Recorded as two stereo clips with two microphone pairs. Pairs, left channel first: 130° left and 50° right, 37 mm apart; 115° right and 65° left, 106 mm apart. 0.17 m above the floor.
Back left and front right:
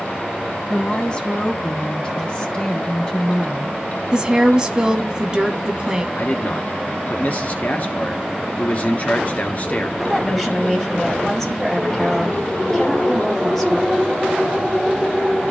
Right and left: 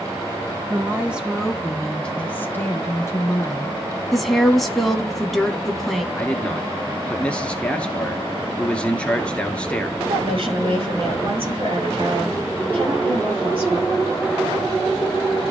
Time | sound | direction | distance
0.7 | a woman speaking | 110° left | 1.2 m
4.1 | a woman speaking | 30° right | 1.0 m
6.2 | a man speaking | 170° left | 2 m
10.0 | a woman speaking | 45° left | 4 m